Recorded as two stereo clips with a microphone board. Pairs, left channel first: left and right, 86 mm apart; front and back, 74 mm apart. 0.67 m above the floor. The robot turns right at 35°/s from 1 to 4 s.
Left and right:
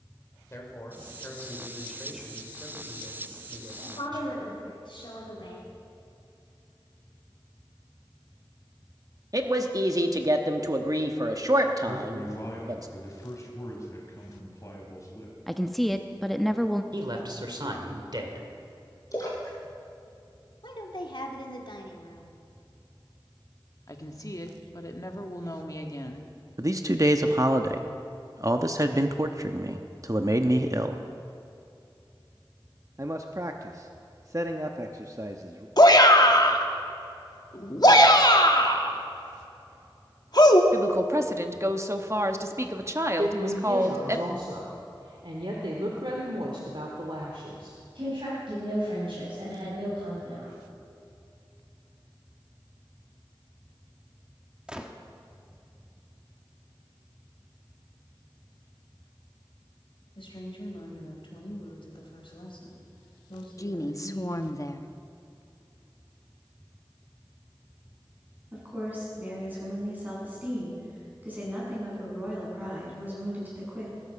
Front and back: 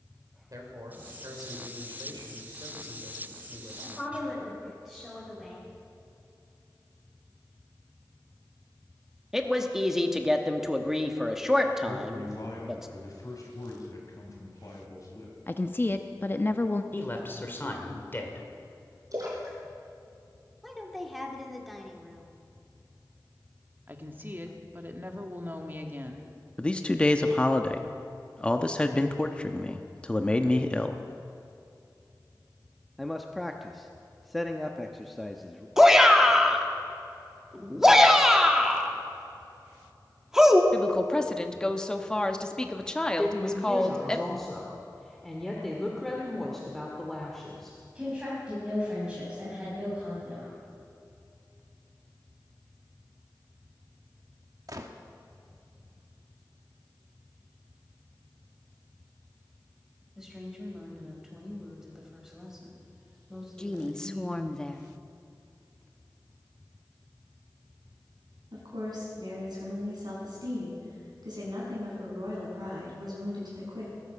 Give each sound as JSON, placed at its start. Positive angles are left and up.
{"t": 0.5, "sound": "a man speaking", "azimuth_deg": 145, "distance_m": 3.0}
{"t": 3.8, "sound": "a woman speaking", "azimuth_deg": 90, "distance_m": 3.5}
{"t": 9.3, "sound": "a man speaking", "azimuth_deg": -95, "distance_m": 1.1}
{"t": 11.9, "sound": "a man speaking", "azimuth_deg": 40, "distance_m": 3.5}
{"t": 15.5, "sound": "a woman speaking", "azimuth_deg": 5, "distance_m": 0.6}
{"t": 16.9, "sound": "a man speaking", "azimuth_deg": -60, "distance_m": 2.0}
{"t": 19.1, "sound": "a splash", "azimuth_deg": 140, "distance_m": 4.0}
{"t": 20.6, "sound": "a woman speaking", "azimuth_deg": 90, "distance_m": 1.7}
{"t": 23.9, "sound": "a woman speaking", "azimuth_deg": 125, "distance_m": 1.4}
{"t": 26.6, "sound": "a man speaking", "azimuth_deg": -70, "distance_m": 0.7}
{"t": 33.0, "sound": "a man speaking", "azimuth_deg": -90, "distance_m": 0.7}
{"t": 35.8, "sound": "a shout", "azimuth_deg": 95, "distance_m": 1.6}
{"t": 40.7, "sound": "a woman speaking", "azimuth_deg": -70, "distance_m": 0.9}
{"t": 43.2, "sound": "a woman speaking", "azimuth_deg": -85, "distance_m": 1.7}
{"t": 48.0, "sound": "a woman speaking", "azimuth_deg": -105, "distance_m": 4.5}
{"t": 54.7, "sound": "a gunshot", "azimuth_deg": -165, "distance_m": 1.1}
{"t": 60.1, "sound": "a woman speaking", "azimuth_deg": 95, "distance_m": 4.0}
{"t": 63.6, "sound": "a woman speaking", "azimuth_deg": 75, "distance_m": 0.8}
{"t": 68.5, "sound": "a woman speaking", "azimuth_deg": -160, "distance_m": 6.5}